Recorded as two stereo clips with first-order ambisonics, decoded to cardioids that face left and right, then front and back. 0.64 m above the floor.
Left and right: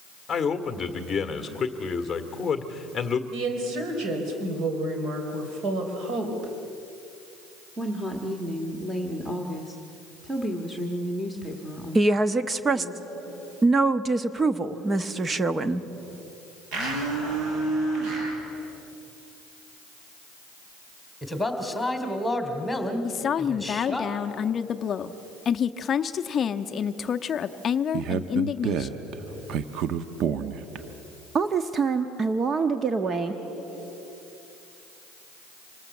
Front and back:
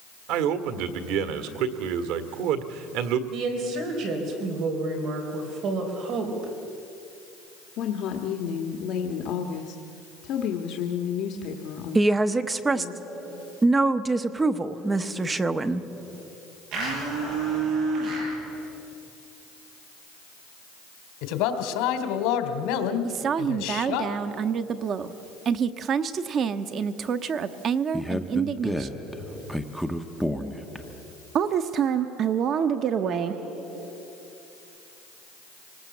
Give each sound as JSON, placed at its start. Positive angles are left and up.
{"t": 0.3, "sound": "a man speaking", "azimuth_deg": 165, "distance_m": 1.6}
{"t": 3.3, "sound": "a woman speaking", "azimuth_deg": -135, "distance_m": 4.0}
{"t": 7.8, "sound": "a woman speaking", "azimuth_deg": -5, "distance_m": 1.4}
{"t": 11.9, "sound": "a woman speaking", "azimuth_deg": -130, "distance_m": 0.6}
{"t": 16.7, "sound": "a blender", "azimuth_deg": -135, "distance_m": 7.5}
{"t": 21.2, "sound": "a man speaking", "azimuth_deg": 0, "distance_m": 2.5}
{"t": 23.0, "sound": "a woman speaking", "azimuth_deg": 140, "distance_m": 0.7}
{"t": 27.9, "sound": "a man speaking", "azimuth_deg": -95, "distance_m": 0.7}
{"t": 31.4, "sound": "a woman speaking", "azimuth_deg": -145, "distance_m": 0.7}